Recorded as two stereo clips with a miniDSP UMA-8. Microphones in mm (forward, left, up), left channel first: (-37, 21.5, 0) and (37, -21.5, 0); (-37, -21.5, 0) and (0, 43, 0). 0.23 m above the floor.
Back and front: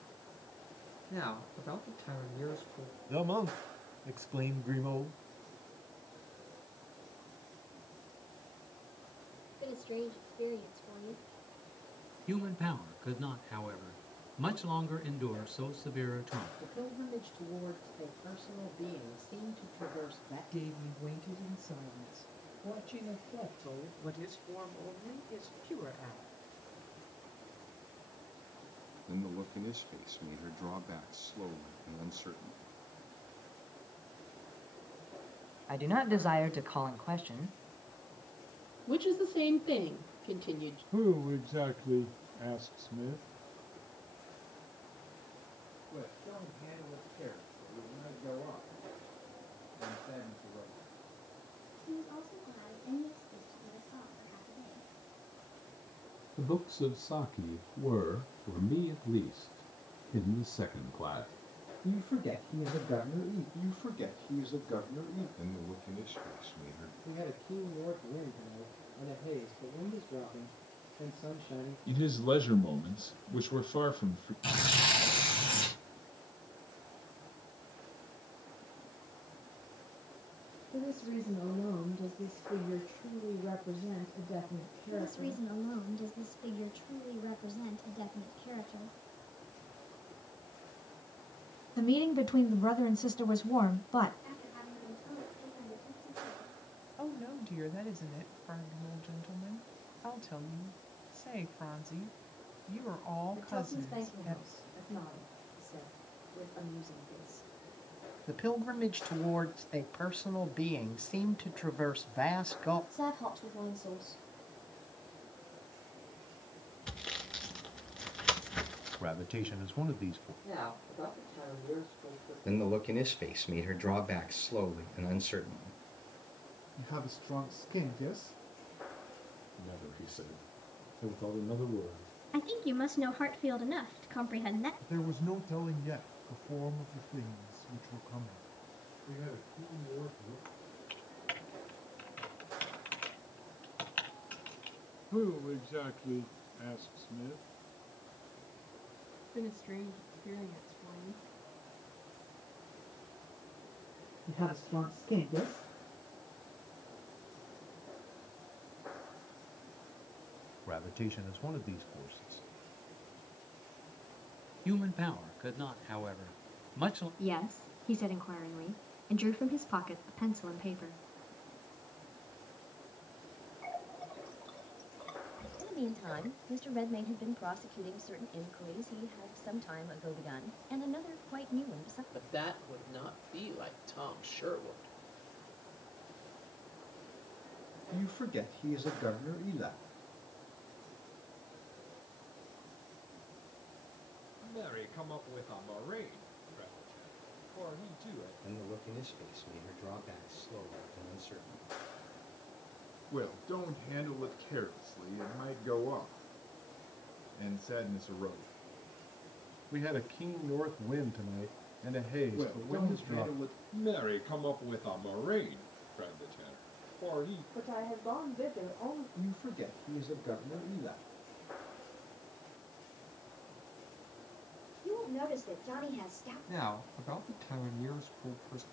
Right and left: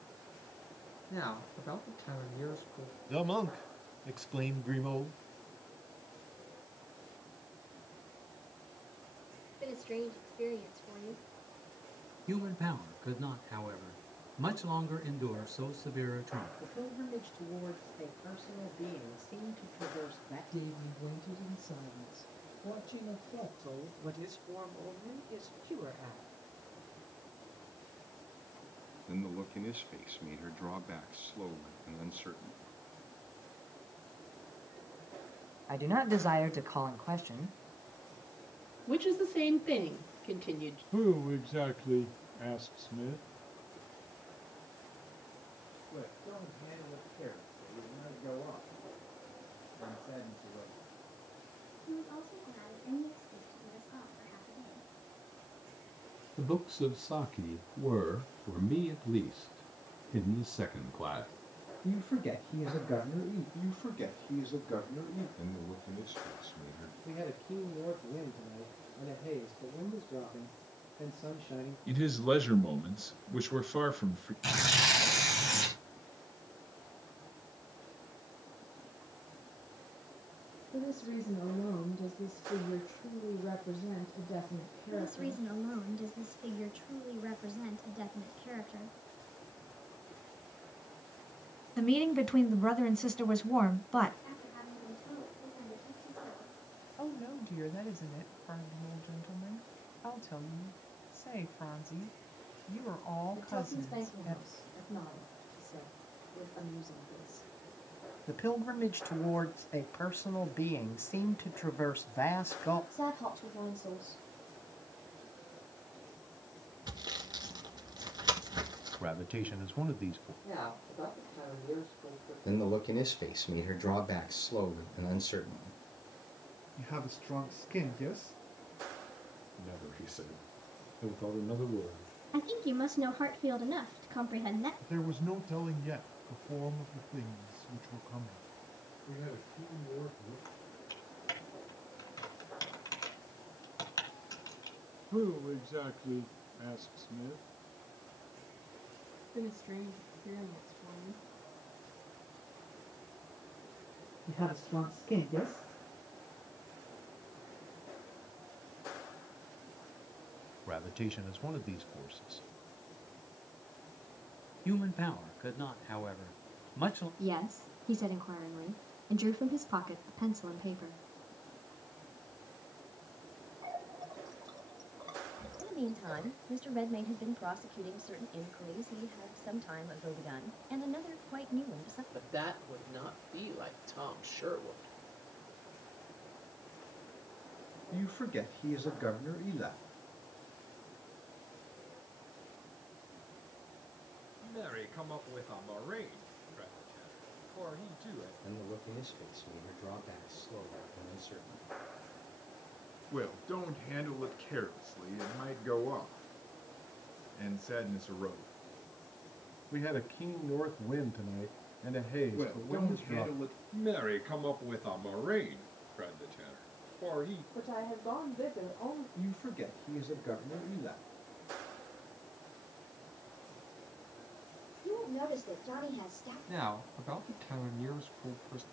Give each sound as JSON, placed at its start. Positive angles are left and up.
{"t": 1.1, "sound": "a man speaking", "azimuth_deg": -165, "distance_m": 3.5}
{"t": 3.1, "sound": "a man speaking", "azimuth_deg": -20, "distance_m": 1.1}
{"t": 9.6, "sound": "a woman speaking", "azimuth_deg": 155, "distance_m": 4.5}
{"t": 12.3, "sound": "a man speaking", "azimuth_deg": 55, "distance_m": 2.5}
{"t": 16.6, "sound": "a woman speaking", "azimuth_deg": 180, "distance_m": 5.0}
{"t": 20.5, "sound": "a woman speaking", "azimuth_deg": -130, "distance_m": 3.5}
{"t": 23.6, "sound": "a man speaking", "azimuth_deg": 95, "distance_m": 3.0}
{"t": 29.1, "sound": "a man speaking", "azimuth_deg": -5, "distance_m": 1.8}
{"t": 35.7, "sound": "a man speaking", "azimuth_deg": 30, "distance_m": 1.5}
{"t": 38.9, "sound": "a woman speaking", "azimuth_deg": 175, "distance_m": 5.0}
{"t": 40.9, "sound": "a man speaking", "azimuth_deg": -35, "distance_m": 1.2}
{"t": 45.9, "sound": "a man speaking", "azimuth_deg": -155, "distance_m": 4.5}
{"t": 51.9, "sound": "a woman speaking", "azimuth_deg": 180, "distance_m": 4.5}
{"t": 56.4, "sound": "a man speaking", "azimuth_deg": 140, "distance_m": 1.3}
{"t": 61.8, "sound": "a man speaking", "azimuth_deg": 180, "distance_m": 4.5}
{"t": 63.5, "sound": "a man speaking", "azimuth_deg": 180, "distance_m": 5.5}
{"t": 65.4, "sound": "a man speaking", "azimuth_deg": -140, "distance_m": 6.0}
{"t": 67.0, "sound": "a man speaking", "azimuth_deg": 170, "distance_m": 4.5}
{"t": 71.9, "sound": "a man speaking", "azimuth_deg": 150, "distance_m": 2.5}
{"t": 74.4, "sound": "tearing paper", "azimuth_deg": 150, "distance_m": 4.5}
{"t": 80.7, "sound": "a woman speaking", "azimuth_deg": -165, "distance_m": 3.5}
{"t": 84.9, "sound": "a woman speaking", "azimuth_deg": 135, "distance_m": 2.5}
{"t": 91.8, "sound": "a woman speaking", "azimuth_deg": 160, "distance_m": 1.6}
{"t": 94.2, "sound": "a woman speaking", "azimuth_deg": -155, "distance_m": 8.0}
{"t": 97.0, "sound": "a woman speaking", "azimuth_deg": -140, "distance_m": 1.5}
{"t": 103.3, "sound": "a woman speaking", "azimuth_deg": -155, "distance_m": 7.0}
{"t": 108.3, "sound": "a woman speaking", "azimuth_deg": -140, "distance_m": 1.4}
{"t": 112.9, "sound": "a woman speaking", "azimuth_deg": -170, "distance_m": 8.0}
{"t": 116.9, "sound": "sawing", "azimuth_deg": 70, "distance_m": 1.5}
{"t": 119.0, "sound": "a man speaking", "azimuth_deg": 25, "distance_m": 1.2}
{"t": 120.4, "sound": "a man speaking", "azimuth_deg": -175, "distance_m": 7.5}
{"t": 122.5, "sound": "a man speaking", "azimuth_deg": -135, "distance_m": 3.5}
{"t": 126.8, "sound": "a man speaking", "azimuth_deg": 175, "distance_m": 3.5}
{"t": 129.6, "sound": "a man speaking", "azimuth_deg": 160, "distance_m": 3.5}
{"t": 132.3, "sound": "a woman speaking", "azimuth_deg": 75, "distance_m": 2.0}
{"t": 134.8, "sound": "a man speaking", "azimuth_deg": 125, "distance_m": 1.9}
{"t": 139.1, "sound": "a man speaking", "azimuth_deg": -145, "distance_m": 9.5}
{"t": 140.4, "sound": "typing on a keyboard", "azimuth_deg": -140, "distance_m": 2.5}
{"t": 145.1, "sound": "a man speaking", "azimuth_deg": 85, "distance_m": 2.0}
{"t": 149.3, "sound": "a woman speaking", "azimuth_deg": 85, "distance_m": 2.0}
{"t": 154.3, "sound": "a man speaking", "azimuth_deg": -175, "distance_m": 4.0}
{"t": 160.7, "sound": "a man speaking", "azimuth_deg": 130, "distance_m": 1.0}
{"t": 164.7, "sound": "a man speaking", "azimuth_deg": -95, "distance_m": 1.2}
{"t": 167.2, "sound": "a woman speaking", "azimuth_deg": 75, "distance_m": 2.0}
{"t": 173.6, "sound": "a running tap", "azimuth_deg": 75, "distance_m": 1.8}
{"t": 175.6, "sound": "a woman speaking", "azimuth_deg": 95, "distance_m": 1.4}
{"t": 182.1, "sound": "a woman speaking", "azimuth_deg": 110, "distance_m": 4.0}
{"t": 187.9, "sound": "a man speaking", "azimuth_deg": 180, "distance_m": 4.0}
{"t": 194.4, "sound": "a man speaking", "azimuth_deg": 135, "distance_m": 3.5}
{"t": 198.4, "sound": "a man speaking", "azimuth_deg": -155, "distance_m": 6.5}
{"t": 203.1, "sound": "a man speaking", "azimuth_deg": 160, "distance_m": 2.5}
{"t": 209.7, "sound": "a man speaking", "azimuth_deg": -85, "distance_m": 1.6}
{"t": 212.3, "sound": "a man speaking", "azimuth_deg": 175, "distance_m": 4.5}
{"t": 213.7, "sound": "a man speaking", "azimuth_deg": 135, "distance_m": 3.5}
{"t": 217.6, "sound": "a woman speaking", "azimuth_deg": -140, "distance_m": 9.0}
{"t": 219.2, "sound": "a man speaking", "azimuth_deg": 180, "distance_m": 5.0}
{"t": 224.8, "sound": "a woman speaking", "azimuth_deg": -150, "distance_m": 6.0}
{"t": 226.5, "sound": "a man speaking", "azimuth_deg": 125, "distance_m": 2.0}